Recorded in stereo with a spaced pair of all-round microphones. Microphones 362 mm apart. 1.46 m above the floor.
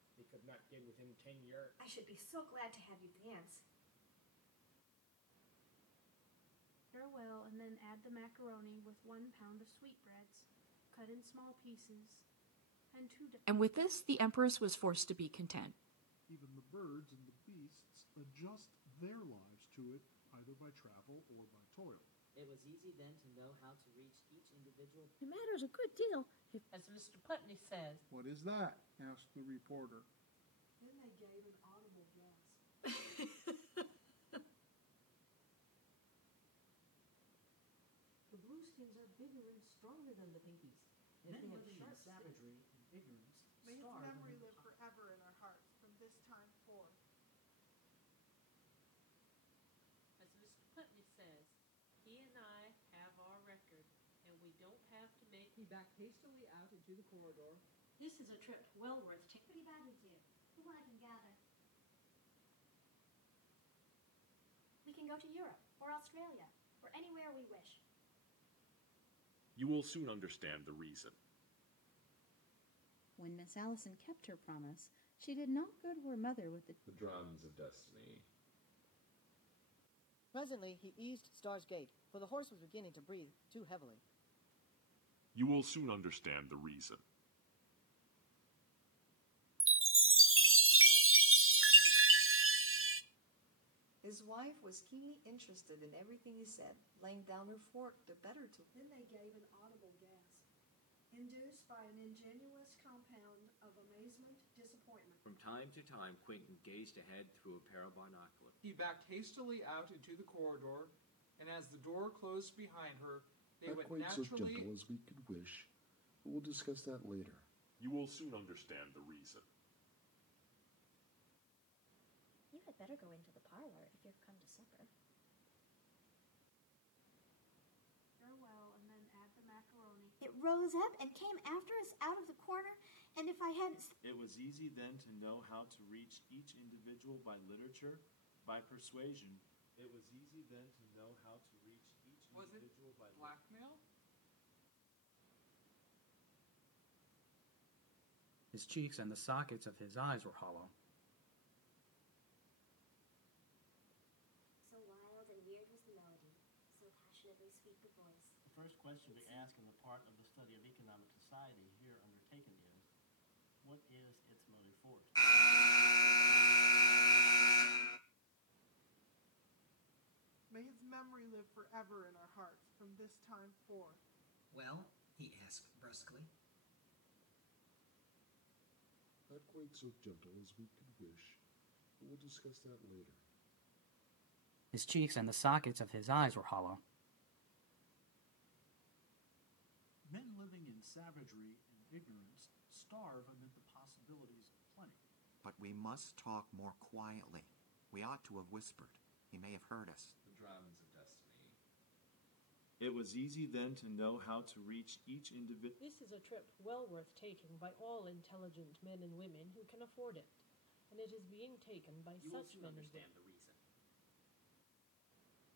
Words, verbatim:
He could not get within ten yards. I should be so glad to have you dance. Stir well and then add the macaroni with one pound of sweetbreads, cut in small pieces, and two... And with this, the Empress was forced to be content. Even the birds and the beasts adjust their lives to it, either by travel or by toil. It was easy then to know how to reach each individual. It matters a good deal, if, as Mister Putney says. What is that? Asked the reporter. Then they gave an audible gasp. The Blueskins are bigger and stronger than the Pinkies. Men living in savagery and ignorance. May his memory live forever in our hearts from this time forth. As Mister Putney says, he and I have our record, and we don't have to make... He backed hastily out into the corridor. This is a trip well worth taking. Pretty badly, dear. From what I can gather. We can go to Europe, or Australia, or anywhere we wish. You will soon understand the reason. When Miss Allison kept her promise, she did not go to her mother with the... The drums of destiny. Presently, he eased Star's gait, for the horse was beginning to breathe too heavily. You will soon understand the reason. His wife was keenly interested in everything he said, laying down her fork the better to... Then they gave an audible gasp, induced by an ingenuous compound of amazement, disappointment. From time to time, Quentin gazed ahead through a pair of binoculars. He backed hastily out into the corridor, and as the door closed behind her, they Not went quite naturally... so gentle as we could wish, but we'll discuss that later. You will soon understand the reason. You had better go into the parlor if you've come to supper. Farewell, and then add the macaroni. It rose up and came after us out of the corner, and if I hadn't... It was easy then to know how to reach each individual by literature, by persuasion. It was easy then to know how to reach each was individual by... Was it blackmail? His cheeks and the sockets of his eyes were hollow. So wild and weird was the melody, so passionately sweet the voice. The first question we ask in the part of the study of economic society here undertaken is, what is its motive force? May his memory live forever in our hearts from this time forth. Well, he asked brusquely. Not quite so gentle as we could wish, but we'll discuss that later. His cheeks and the sockets of his eyes were hollow. Men living in savagery and ignorance starve amid the possibilities of plenty. But we must talk more quietly. We ought to have whispered. He may have heard us. The drums of destiny. It was easy then to know how to reach each individual. This is a trip well worth taking by all intelligent men and women who can afford it, and it is being taken by you such men. You understand the reason.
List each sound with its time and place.
0.2 s a man speaking: 30° right (ahead or behind), 3 m
1.8 s a woman speaking: 45° right (ahead or behind), 5 m
6.9 s a woman speaking: 85° right, 2.5 m
13.5 s a woman speaking: 55° right (ahead or behind), 0.6 m
16.3 s a man speaking: 55° left (ahead or behind), 0.9 m
22.4 s a man speaking: 55° right (ahead or behind), 3.5 m
25.2 s a man speaking: 35° left (ahead or behind), 0.6 m
26.7 s a woman speaking: 5° right (ahead or behind), 3.5 m
28.1 s a man speaking: 30° right (ahead or behind), 1.1 m
30.8 s a woman speaking: 65° right (ahead or behind), 6.5 m
32.8 s a giggle: 40° left (ahead or behind), 1.4 m
38.3 s a woman speaking: 70° right (ahead or behind), 9 m
41.2 s a man speaking: 45° right (ahead or behind), 7.5 m
43.6 s a woman speaking: 60° right (ahead or behind), 3.5 m
50.2 s a woman speaking: 30° right (ahead or behind), 5 m
55.6 s a woman speaking: 30° right (ahead or behind), 2 m
58.0 s a woman speaking: 60° right (ahead or behind), 6 m
59.5 s a woman speaking: 45° right (ahead or behind), 9 m
64.8 s a woman speaking: 65° right (ahead or behind), 4 m
69.6 s a man speaking: 35° right (ahead or behind), 0.9 m
73.2 s a woman speaking: 25° left (ahead or behind), 0.8 m
76.9 s a man speaking: 30° right (ahead or behind), 3.5 m
80.3 s a man speaking: 15° left (ahead or behind), 0.6 m
85.3 s a man speaking: 65° right (ahead or behind), 0.7 m
89.6 s a chime: 40° right (ahead or behind), 0.6 m
94.0 s a woman speaking: 55° right (ahead or behind), 3 m
98.7 s a woman speaking: 30° right (ahead or behind), 7 m
105.2 s a man speaking: 40° left (ahead or behind), 1.6 m
108.6 s a woman speaking: 75° right (ahead or behind), 2.5 m
113.7 s a man speaking: 5° right (ahead or behind), 1.6 m
117.8 s a man speaking: 10° right (ahead or behind), 3 m
122.5 s a woman speaking: 5° right (ahead or behind), 3 m
128.2 s a woman speaking: 85° right, 7.5 m
130.2 s a woman speaking: 65° left (ahead or behind), 1.5 m
134.0 s a man speaking: 80° left, 1.3 m
139.8 s a man speaking: 55° right (ahead or behind), 6.5 m
142.3 s a man speaking: 65° right (ahead or behind), 3.5 m
148.5 s a man speaking: 45° right (ahead or behind), 0.9 m
154.6 s a woman speaking: 65° right (ahead or behind), 4 m
158.4 s a man speaking: 85° left, 2 m
165.2 s an alarm: 10° left (ahead or behind), 1.3 m
170.5 s a woman speaking: 60° right (ahead or behind), 2 m
174.5 s a man speaking: 50° right (ahead or behind), 5.5 m
179.3 s a man speaking: 35° right (ahead or behind), 2 m
184.7 s a man speaking: 80° right, 0.6 m
190.0 s a man speaking: 80° left, 1.7 m
195.4 s a man speaking: 50° right (ahead or behind), 0.7 m
200.2 s a man speaking: 55° right (ahead or behind), 9.5 m
202.8 s a man speaking: 60° left (ahead or behind), 1.0 m
205.8 s a woman speaking: 15° left (ahead or behind), 1.3 m
212.2 s a man speaking: 50° right (ahead or behind), 2.5 m